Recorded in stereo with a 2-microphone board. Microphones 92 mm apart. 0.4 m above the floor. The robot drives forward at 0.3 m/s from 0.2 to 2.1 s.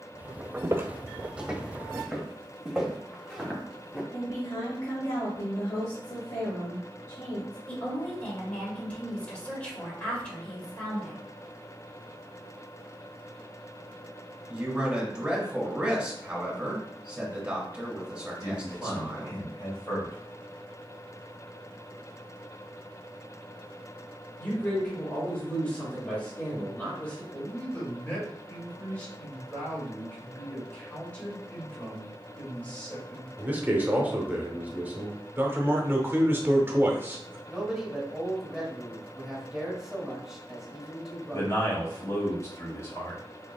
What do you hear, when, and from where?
0.6 s footsteps: 35° right (ahead or behind), 0.5 m; by 4.0 s centre (ahead or behind), 2.5 m
4.1 s a woman speaking: 45° left (ahead or behind), 1.2 m
7.7 s a woman speaking: 15° left (ahead or behind), 1.9 m
14.5 s a man speaking: 10° right (ahead or behind), 1.5 m
18.4 s a man speaking: 50° left (ahead or behind), 2 m
24.4 s a man speaking: 20° left (ahead or behind), 1.7 m
27.3 s a man speaking: 20° left (ahead or behind), 1.9 m
33.4 s a man speaking: 20° right (ahead or behind), 0.8 m
35.4 s a man speaking: 25° right (ahead or behind), 0.8 m
37.5 s a man speaking: 5° right (ahead or behind), 1.6 m
41.3 s a man speaking: 35° left (ahead or behind), 1.5 m